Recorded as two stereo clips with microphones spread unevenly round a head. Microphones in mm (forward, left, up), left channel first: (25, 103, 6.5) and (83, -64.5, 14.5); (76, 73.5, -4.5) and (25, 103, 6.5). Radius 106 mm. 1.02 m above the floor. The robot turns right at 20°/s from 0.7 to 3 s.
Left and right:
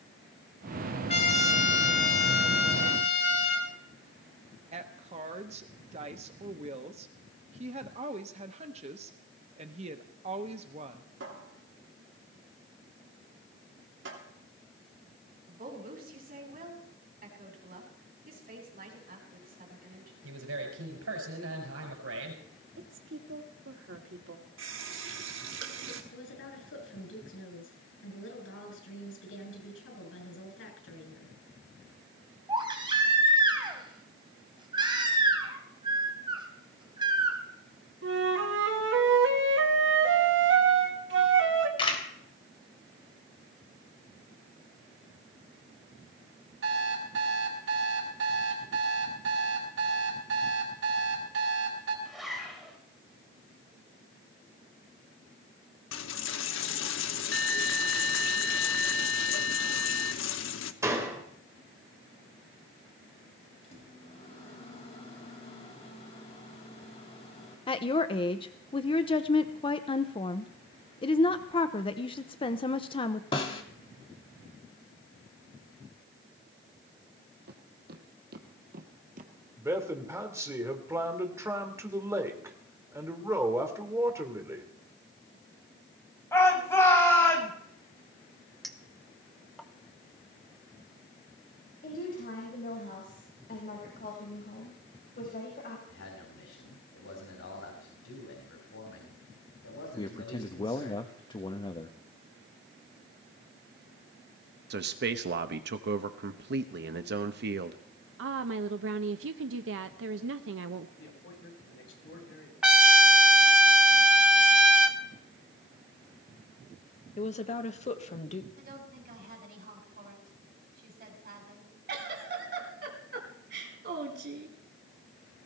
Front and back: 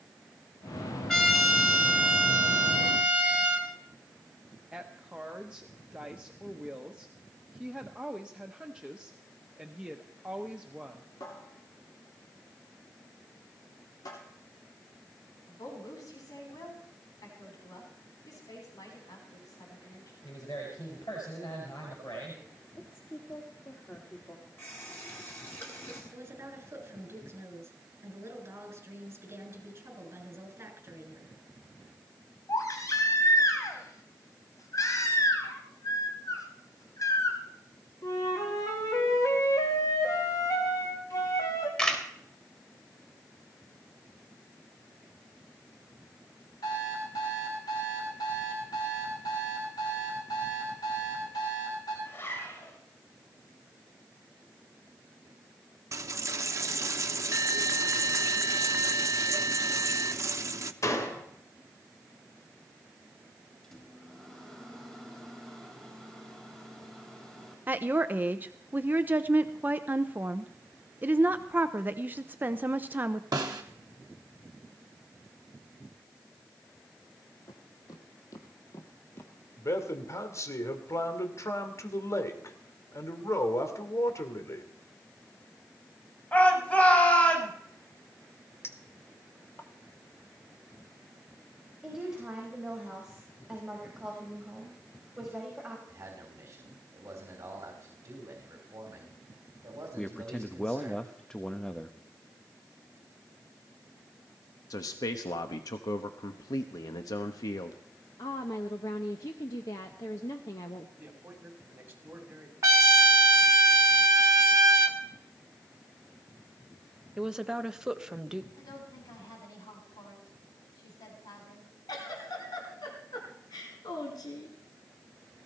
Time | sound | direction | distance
1.1 | a trumpet | 55° left | 5 m
4.7 | a woman speaking | 125° right | 1.1 m
11.2 | a cupboard door | 60° right | 3 m
15.5 | a woman speaking | 35° right | 7 m
20.2 | a man speaking | 90° right | 5.5 m
22.8 | a woman speaking | 100° right | 1.9 m
24.6 | a running tap | 110° right | 1.7 m
26.1 | a woman speaking | 105° left | 7.5 m
32.5 | a baby crying | 10° right | 3.5 m
38.0 | a flute | 65° right | 1.9 m
41.8 | a camera shutter | 45° left | 4 m
46.6 | an alarm clock | 65° right | 5.5 m
52.0 | a zipper | 20° left | 5.5 m
55.9 | a dropped coin | 125° left | 0.9 m
60.8 | a door slam | straight ahead | 3.5 m
63.6 | a microwave | 55° left | 6 m
67.7 | a woman speaking | 110° left | 0.8 m
73.3 | a snare drum | 175° left | 1.3 m
77.5 | footsteps | 60° right | 2 m
79.6 | a man speaking | 5° left | 2.5 m
86.3 | a shout | 35° left | 7.5 m
88.6 | a clink | 20° left | 1.8 m
91.8 | a woman speaking | 70° left | 5 m
95.9 | a man speaking | 115° left | 3.5 m
100.0 | a man speaking | 45° left | 1.2 m
104.7 | a man speaking | 45° right | 0.9 m
108.2 | a woman speaking | 70° right | 0.6 m
111.0 | a man speaking | 95° left | 6.5 m
112.6 | a trumpet | 155° right | 0.7 m
117.2 | a woman speaking | 70° left | 1.4 m
118.6 | a woman speaking | 35° right | 6 m
121.9 | a giggle | 50° right | 2.5 m